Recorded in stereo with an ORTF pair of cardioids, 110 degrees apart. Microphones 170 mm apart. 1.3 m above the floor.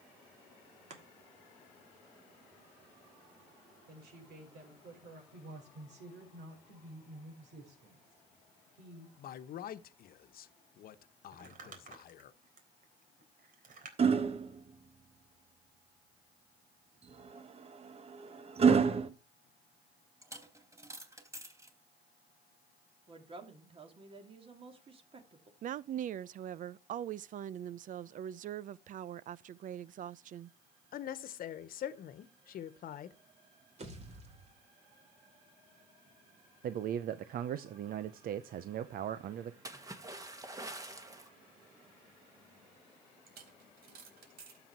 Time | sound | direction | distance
0.9 | chopping | 45° right | 3 m
3.9 | a woman speaking | 70° right | 6.5 m
5.3 | a woman speaking | 70° right | 4.5 m
9.2 | a man speaking | 60° left | 1.2 m
11.3 | crumpling | 55° right | 3.5 m
14.0 | hammering | 35° right | 1.0 m
20.2 | a dropped coin | 20° right | 3 m
23.1 | a woman speaking | 35° right | 3 m
25.6 | a woman speaking | 50° right | 0.6 m
30.9 | a woman speaking | 60° left | 1.3 m
33.8 | a pop | 40° right | 4 m
36.6 | a man speaking | 60° right | 0.8 m
39.6 | a splash | 20° right | 2 m
43.3 | a dropped coin | 70° right | 3.5 m